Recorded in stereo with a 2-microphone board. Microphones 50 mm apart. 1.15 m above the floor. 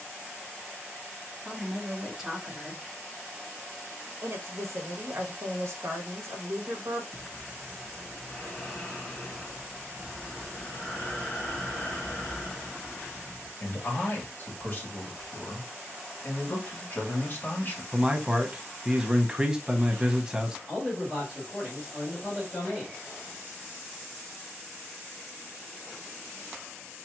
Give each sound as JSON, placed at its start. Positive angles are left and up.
{"t": 1.4, "sound": "a woman speaking", "side_deg": -10, "distance_m": 1.7}
{"t": 4.2, "sound": "a woman speaking", "side_deg": -60, "distance_m": 1.2}
{"t": 7.1, "sound": "breathing", "side_deg": 25, "distance_m": 1.6}
{"t": 13.6, "sound": "a man speaking", "side_deg": 45, "distance_m": 1.8}
{"t": 17.9, "sound": "a man speaking", "side_deg": -15, "distance_m": 0.8}
{"t": 20.7, "sound": "a man speaking", "side_deg": 10, "distance_m": 2.5}